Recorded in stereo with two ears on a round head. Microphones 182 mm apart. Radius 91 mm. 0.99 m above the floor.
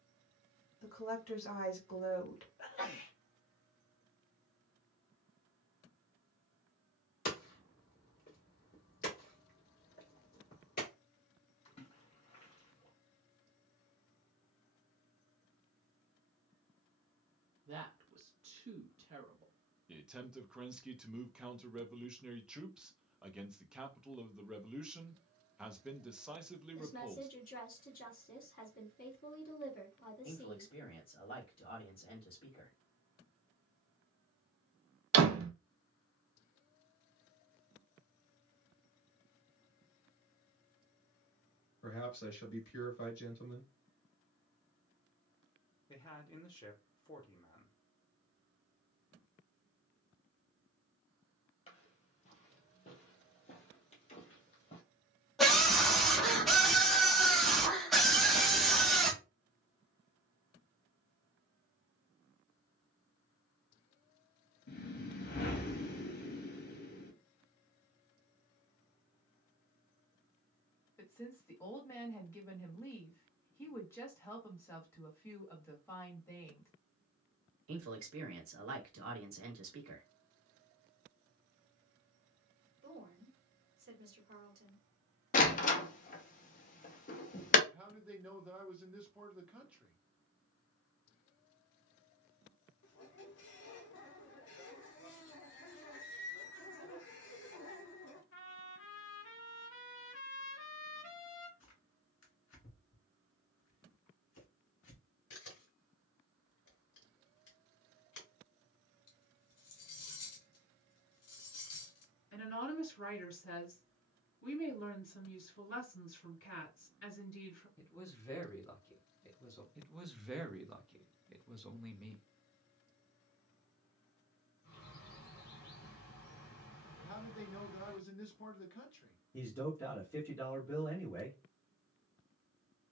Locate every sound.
0.8 s a woman speaking: 75° left (ahead or behind), 1.5 m
2.6 s a sneeze: 75° left (ahead or behind), 1.7 m
7.2 s hammering: 45° left (ahead or behind), 1.4 m
11.7 s a splash: 30° left (ahead or behind), 1.7 m
17.7 s a woman speaking: 35° right (ahead or behind), 0.7 m
19.9 s a man speaking: 5° right (ahead or behind), 0.6 m
26.8 s a woman speaking: 45° left (ahead or behind), 1.4 m
30.2 s a man speaking: 25° left (ahead or behind), 1.3 m
35.1 s a door slam: 80° right, 0.5 m
41.8 s a man speaking: 55° left (ahead or behind), 1.5 m
45.9 s a man speaking: 20° left (ahead or behind), 0.7 m
51.7 s footsteps: 30° left (ahead or behind), 1.1 m
55.4 s a scream: centre (ahead or behind), 0.8 m
64.7 s a whoosh: 50° left (ahead or behind), 0.6 m
71.0 s a woman speaking: 15° left (ahead or behind), 1.3 m
77.7 s a man speaking: 75° right (ahead or behind), 1.1 m
82.8 s a woman speaking: 50° right (ahead or behind), 1.3 m
85.3 s a door slam: 40° left (ahead or behind), 0.6 m
87.7 s a man speaking: 5° right (ahead or behind), 0.8 m
92.8 s a squeak: 60° left (ahead or behind), 0.7 m
98.3 s a trumpet: 70° left (ahead or behind), 1.0 m
101.6 s tearing paper: 65° left (ahead or behind), 1.7 m
105.3 s a camera shutter: 60° left (ahead or behind), 1.5 m
109.1 s cutlery clinking: 90° left, 0.7 m
112.3 s a woman speaking: 65° left (ahead or behind), 1.8 m
117.8 s a man speaking: 15° left (ahead or behind), 0.9 m
119.8 s a man speaking: centre (ahead or behind), 0.6 m
124.6 s a bird: 50° left (ahead or behind), 0.9 m
127.0 s a man speaking: 60° left (ahead or behind), 0.9 m
129.3 s a man speaking: 10° left (ahead or behind), 0.9 m